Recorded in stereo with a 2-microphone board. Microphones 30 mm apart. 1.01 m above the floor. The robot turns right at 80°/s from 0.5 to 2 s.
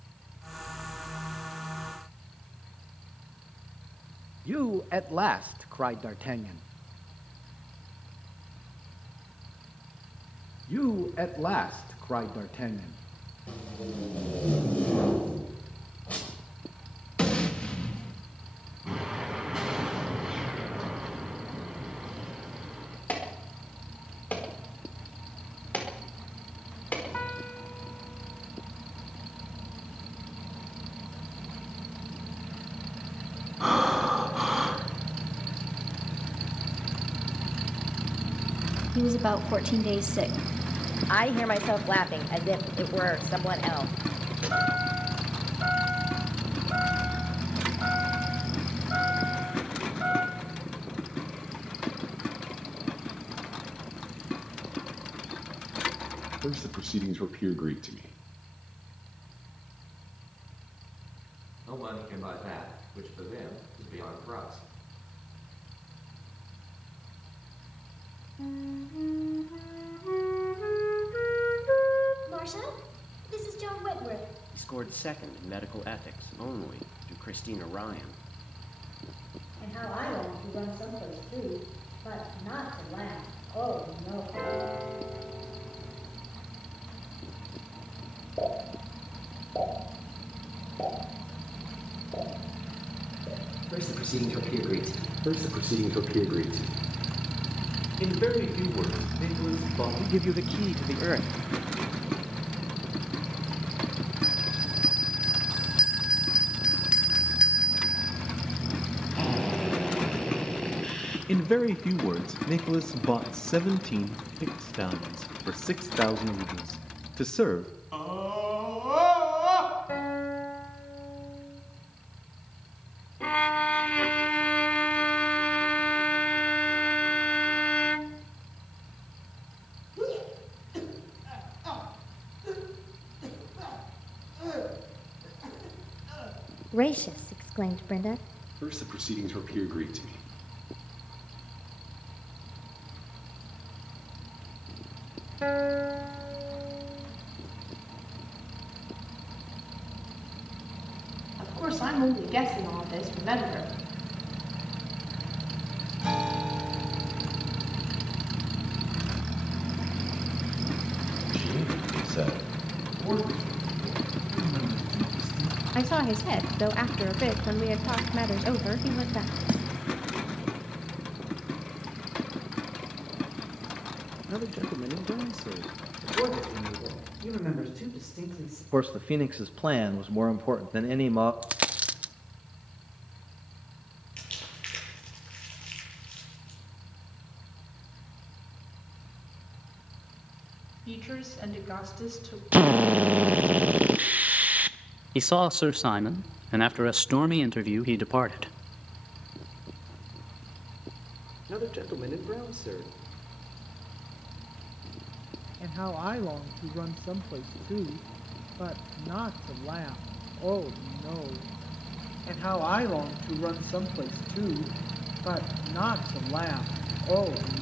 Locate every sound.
4.5 s a man speaking: 60° right (ahead or behind), 0.6 m
10.7 s a man speaking: 60° left (ahead or behind), 1.2 m
13.5 s tape being pulled: 55° left (ahead or behind), 6 m
17.2 s an explosion: 30° left (ahead or behind), 2.0 m
18.9 s an explosion: 15° right (ahead or behind), 6 m
23.1 s an alarm: 55° left (ahead or behind), 5 m
27.1 s a piano: 40° left (ahead or behind), 2.5 m
33.6 s breathing: 10° right (ahead or behind), 3 m
39.0 s a woman speaking: 25° right (ahead or behind), 1.4 m
41.1 s a woman speaking: 65° left (ahead or behind), 1.0 m
44.4 s a chime: 55° right (ahead or behind), 6.5 m
56.4 s a man speaking: 25° right (ahead or behind), 1.1 m
61.7 s a man speaking: 20° right (ahead or behind), 9 m
68.4 s a flute: 65° left (ahead or behind), 2 m
72.3 s a woman speaking: 10° left (ahead or behind), 5.5 m
74.5 s a man speaking: 65° left (ahead or behind), 1.6 m
79.6 s a woman speaking: 80° left, 6 m
84.3 s a piano: 15° right (ahead or behind), 7 m
88.4 s a pop: 85° left, 9 m
93.7 s a man speaking: 50° left (ahead or behind), 10 m
95.2 s a man speaking: 85° right, 2.5 m
98.0 s a man speaking: 65° left (ahead or behind), 4.5 m
100.0 s a man speaking: 25° right (ahead or behind), 0.6 m
104.2 s a bell: 35° right (ahead or behind), 3.5 m
109.2 s a drill: 25° left (ahead or behind), 5.5 m
111.3 s a man speaking: 25° left (ahead or behind), 0.9 m
117.9 s a scream: 15° right (ahead or behind), 7 m
119.9 s a guitar: 80° left, 6 m
123.2 s a violin: 40° left (ahead or behind), 0.6 m
130.0 s a shout: 10° right (ahead or behind), 8.5 m
136.7 s a woman speaking: 55° left (ahead or behind), 1.1 m
138.6 s a man speaking: 30° right (ahead or behind), 2 m
145.4 s a guitar: 60° right (ahead or behind), 2.5 m
151.4 s a woman speaking: 20° right (ahead or behind), 9.5 m
156.0 s a guitar: 25° right (ahead or behind), 1.1 m
161.3 s a man speaking: 25° right (ahead or behind), 4.5 m
162.9 s a man speaking: centre (ahead or behind), 5.5 m
165.8 s a woman speaking: 25° left (ahead or behind), 1.2 m
169.5 s a snare drum: 45° right (ahead or behind), 1.2 m
174.3 s a man speaking: 15° right (ahead or behind), 0.9 m
176.0 s a man speaking: 5° left (ahead or behind), 4 m
178.7 s a man speaking: 50° right (ahead or behind), 0.8 m
181.4 s a dropped coin: 50° right (ahead or behind), 0.6 m
184.2 s crumpling: 40° left (ahead or behind), 8.5 m
190.9 s a woman speaking: 5° left (ahead or behind), 6 m
192.5 s a drill: 55° right (ahead or behind), 0.6 m
195.2 s a man speaking: 25° right (ahead or behind), 0.5 m
201.5 s a man speaking: 45° right (ahead or behind), 2.5 m
205.6 s a woman speaking: 60° right (ahead or behind), 0.5 m
212.3 s a woman speaking: 80° left, 1.5 m